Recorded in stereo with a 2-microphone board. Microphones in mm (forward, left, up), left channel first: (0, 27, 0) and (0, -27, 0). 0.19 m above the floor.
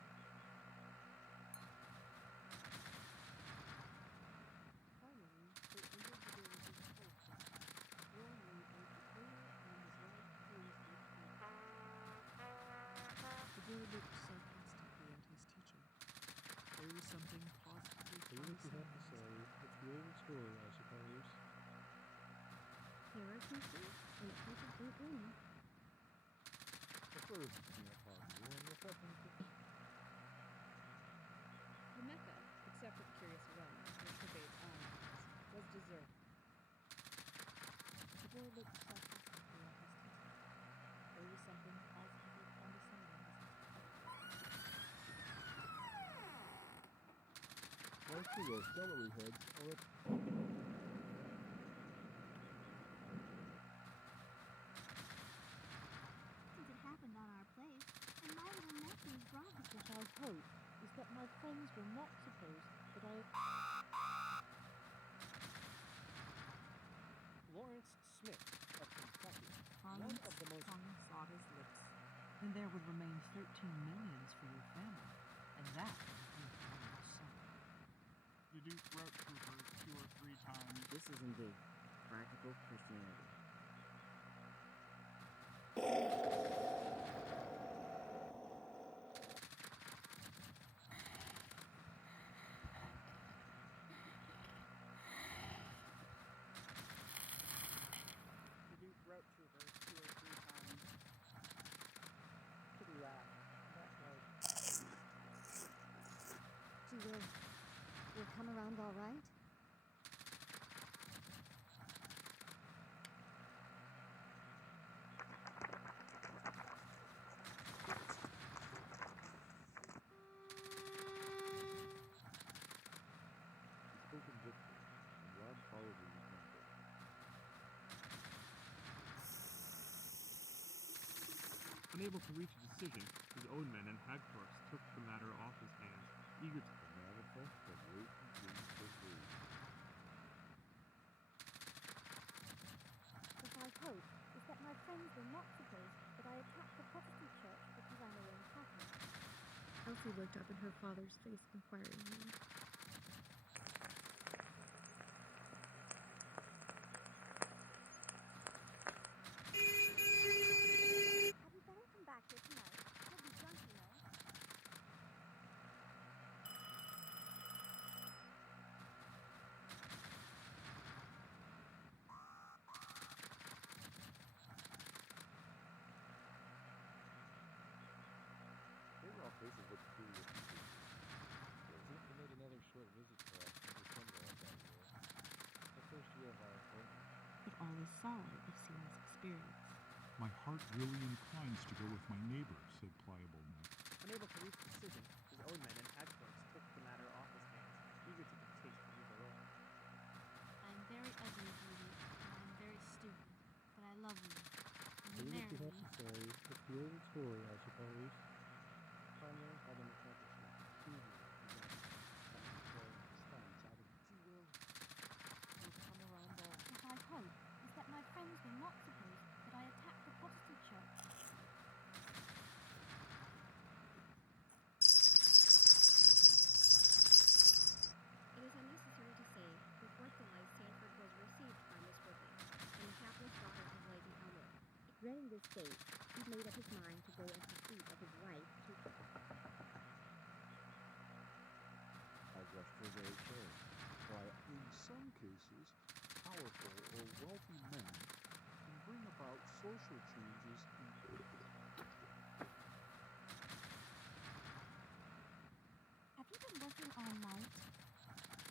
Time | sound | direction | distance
1.5 | a clink | 10° left (ahead or behind) | ?
5.0 | a woman speaking | 5° left (ahead or behind) | ?
11.4 | a trumpet | 30° right (ahead or behind) | ?
13.6 | a woman speaking | 5° right (ahead or behind) | ?
18.2 | a man speaking | 5° left (ahead or behind) | ?
23.1 | a woman speaking | 15° left (ahead or behind) | ?
27.1 | a man speaking | 30° left (ahead or behind) | ?
29.4 | a snare drum | 25° left (ahead or behind) | ?
31.9 | a woman speaking | 15° left (ahead or behind) | ?
38.2 | a woman speaking | 60° right (ahead or behind) | ?
43.8 | a squeak | 60° left (ahead or behind) | ?
48.1 | a man speaking | 15° left (ahead or behind) | ?
50.0 | a door slam | 30° right (ahead or behind) | ?
56.5 | a woman speaking | 20° left (ahead or behind) | ?
59.7 | a woman speaking | 15° right (ahead or behind) | ?
63.3 | an alarm | 10° right (ahead or behind) | ?
67.5 | a man speaking | centre (ahead or behind) | ?
69.8 | a woman speaking | 40° left (ahead or behind) | ?
72.4 | a woman speaking | 25° right (ahead or behind) | ?
78.5 | a man speaking | 25° left (ahead or behind) | ?
80.9 | a man speaking | 45° right (ahead or behind) | ?
85.8 | an explosion | 15° left (ahead or behind) | ?
90.9 | whispering | 25° left (ahead or behind) | ?
96.8 | a crack | 30° right (ahead or behind) | ?
98.7 | a man speaking | 20° right (ahead or behind) | ?
102.8 | a man speaking | 25° left (ahead or behind) | ?
104.4 | chewing | centre (ahead or behind) | ?
106.9 | a woman speaking | 5° left (ahead or behind) | ?
113.0 | a finger snap | 10° left (ahead or behind) | ?
115.2 | a rattle | 55° left (ahead or behind) | ?
120.1 | a violin | 20° left (ahead or behind) | ?
123.9 | a man speaking | 30° left (ahead or behind) | ?
129.0 | a running tap | 70° right (ahead or behind) | ?
131.9 | a man speaking | 25° right (ahead or behind) | ?
136.8 | a man speaking | 30° left (ahead or behind) | ?
143.4 | a woman speaking | 40° left (ahead or behind) | ?
149.9 | a woman speaking | 25° left (ahead or behind) | ?
153.6 | frying | 35° right (ahead or behind) | ?
159.5 | a car horn | 70° left (ahead or behind) | ?
161.4 | a woman speaking | 25° right (ahead or behind) | ?
166.4 | a phone ringing | 20° right (ahead or behind) | ?
172.1 | an alarm | 50° left (ahead or behind) | ?
179.0 | a man speaking | 45° left (ahead or behind) | ?
182.1 | a man speaking | 30° right (ahead or behind) | ?
187.5 | a woman speaking | 20° right (ahead or behind) | ?
190.2 | a man speaking | centre (ahead or behind) | ?
194.0 | a man speaking | 10° left (ahead or behind) | ?
200.6 | a woman speaking | centre (ahead or behind) | ?
205.1 | a man speaking | 40° right (ahead or behind) | ?
209.2 | a man speaking | 20° right (ahead or behind) | ?
214.0 | a woman speaking | centre (ahead or behind) | ?
216.7 | a woman speaking | 30° left (ahead or behind) | ?
220.9 | chewing | 20° right (ahead or behind) | ?
224.8 | a bell | 45° left (ahead or behind) | ?
228.4 | a woman speaking | 25° right (ahead or behind) | ?
235.0 | a woman speaking | 20° left (ahead or behind) | ?
238.8 | knocking | 25° left (ahead or behind) | ?
242.3 | a man speaking | 15° left (ahead or behind) | ?
244.5 | a man speaking | 10° right (ahead or behind) | ?
251.0 | footsteps | 10° left (ahead or behind) | ?
256.2 | a woman speaking | 25° left (ahead or behind) | ?